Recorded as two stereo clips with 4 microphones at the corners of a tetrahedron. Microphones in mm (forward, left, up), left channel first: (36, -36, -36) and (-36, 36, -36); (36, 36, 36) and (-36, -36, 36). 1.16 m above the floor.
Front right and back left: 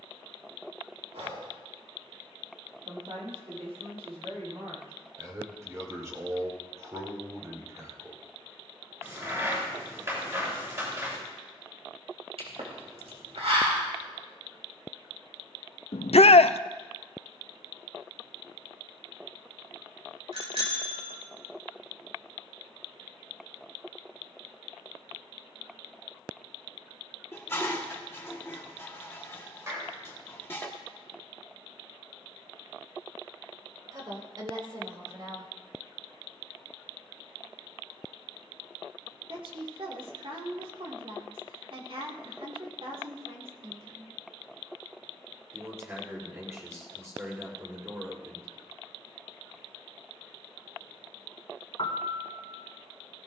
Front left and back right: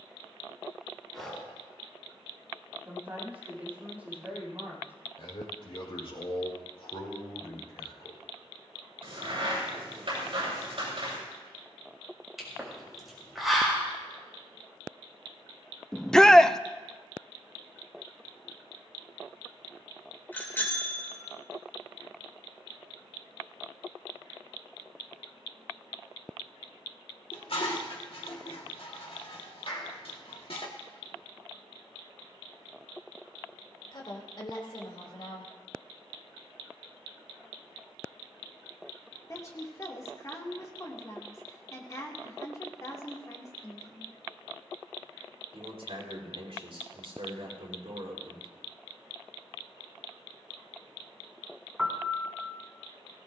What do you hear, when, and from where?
1.1 s breathing: 130° left, 4 m
2.9 s a woman speaking: 150° left, 9 m
5.2 s a man speaking: 75° left, 4.5 m
9.0 s a crack: 170° right, 7 m
12.4 s a pop: 140° left, 4 m
15.9 s a shout: 40° right, 0.5 m
20.3 s a bicycle bell: 115° left, 3 m
27.3 s dishes clattering: 20° left, 1.8 m
29.7 s a clap: 75° left, 4 m
33.9 s a woman speaking: 85° left, 3 m
39.3 s a woman speaking: 105° left, 2.5 m
45.5 s a man speaking: 165° right, 4.5 m
51.8 s a piano: 55° right, 1.6 m